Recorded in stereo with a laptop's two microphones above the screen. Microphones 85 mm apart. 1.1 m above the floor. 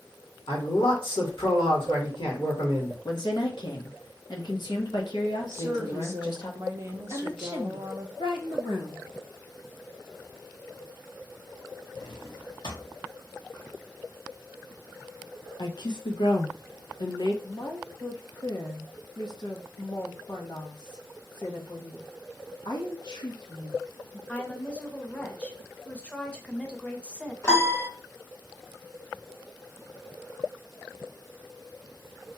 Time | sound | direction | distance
0.5 | a man speaking | 75° left (ahead or behind) | 2 m
3.0 | a woman speaking | 60° left (ahead or behind) | 1.1 m
5.5 | a woman speaking | 30° right (ahead or behind) | 0.7 m
7.1 | a woman speaking | 70° left (ahead or behind) | 1.2 m
11.9 | a drawer | 65° left (ahead or behind) | 1.2 m
15.6 | a woman speaking | 60° left (ahead or behind) | 0.7 m
17.4 | a woman speaking | 55° left (ahead or behind) | 1.0 m
24.3 | a woman speaking | 15° left (ahead or behind) | 1.1 m
27.4 | a piano | 30° left (ahead or behind) | 1.2 m